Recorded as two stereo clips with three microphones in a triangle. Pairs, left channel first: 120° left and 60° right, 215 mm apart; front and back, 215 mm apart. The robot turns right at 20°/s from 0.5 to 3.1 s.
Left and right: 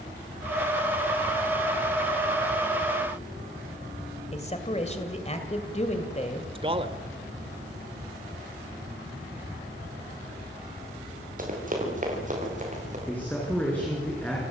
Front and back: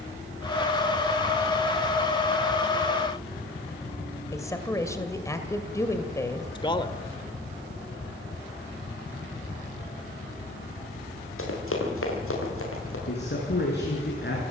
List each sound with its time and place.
4.3 s a man speaking: 70° left, 2.0 m
6.5 s a man speaking: 35° right, 1.4 m
11.4 s running footsteps: 10° right, 7 m; by 13.0 s 5° right, 9.5 m
13.1 s a man speaking: 35° left, 5.5 m